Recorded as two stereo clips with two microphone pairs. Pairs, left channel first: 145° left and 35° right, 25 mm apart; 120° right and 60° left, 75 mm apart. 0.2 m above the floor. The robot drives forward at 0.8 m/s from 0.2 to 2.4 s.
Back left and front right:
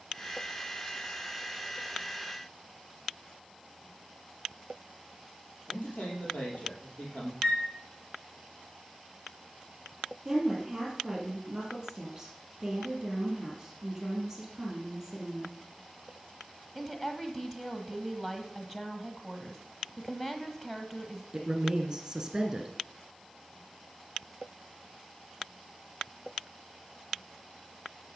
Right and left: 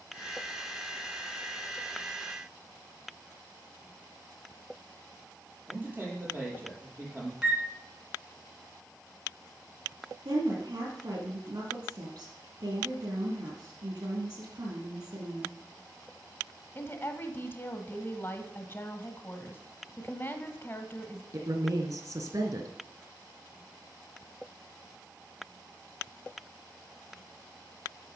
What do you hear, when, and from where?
5.7 s a man speaking: 125° left, 5 m
7.4 s a flute: 110° left, 1.2 m
10.2 s a woman speaking: 45° left, 4.5 m
16.8 s a woman speaking: 155° right, 1.4 m
21.3 s a man speaking: 40° left, 3 m